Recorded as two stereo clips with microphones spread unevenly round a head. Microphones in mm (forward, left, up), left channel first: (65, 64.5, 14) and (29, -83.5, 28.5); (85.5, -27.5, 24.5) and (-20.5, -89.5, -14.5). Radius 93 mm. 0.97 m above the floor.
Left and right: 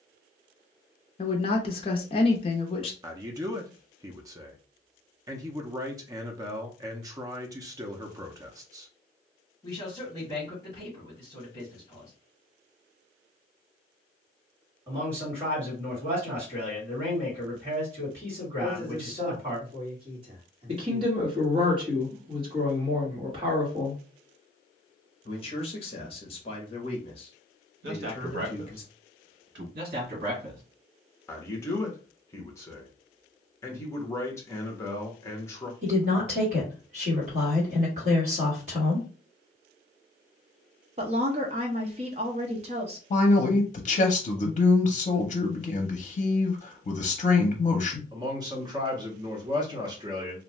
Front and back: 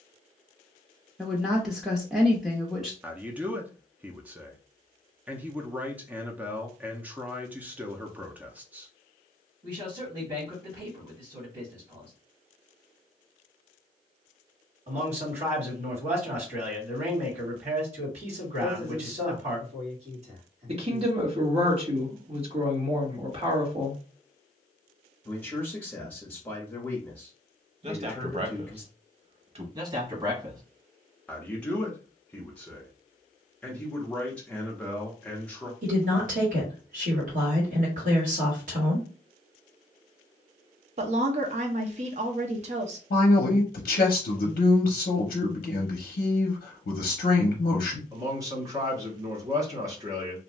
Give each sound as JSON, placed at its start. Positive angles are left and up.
{"t": 1.2, "sound": "a woman speaking", "azimuth_deg": 130, "distance_m": 0.7}
{"t": 3.0, "sound": "a man speaking", "azimuth_deg": -160, "distance_m": 0.5}
{"t": 9.6, "sound": "a man speaking", "azimuth_deg": 150, "distance_m": 1.4}
{"t": 14.9, "sound": "a man speaking", "azimuth_deg": 180, "distance_m": 1.9}
{"t": 18.6, "sound": "a man speaking", "azimuth_deg": -170, "distance_m": 1.6}
{"t": 20.7, "sound": "a woman speaking", "azimuth_deg": -165, "distance_m": 1.3}
{"t": 25.2, "sound": "a man speaking", "azimuth_deg": 120, "distance_m": 0.9}
{"t": 27.8, "sound": "a man speaking", "azimuth_deg": -120, "distance_m": 1.1}
{"t": 29.8, "sound": "a man speaking", "azimuth_deg": -115, "distance_m": 1.4}
{"t": 31.3, "sound": "a man speaking", "azimuth_deg": 130, "distance_m": 0.8}
{"t": 35.8, "sound": "a woman speaking", "azimuth_deg": -160, "distance_m": 1.5}
{"t": 41.0, "sound": "a woman speaking", "azimuth_deg": -160, "distance_m": 0.6}
{"t": 43.1, "sound": "a man speaking", "azimuth_deg": 60, "distance_m": 0.6}
{"t": 48.1, "sound": "a man speaking", "azimuth_deg": -165, "distance_m": 1.0}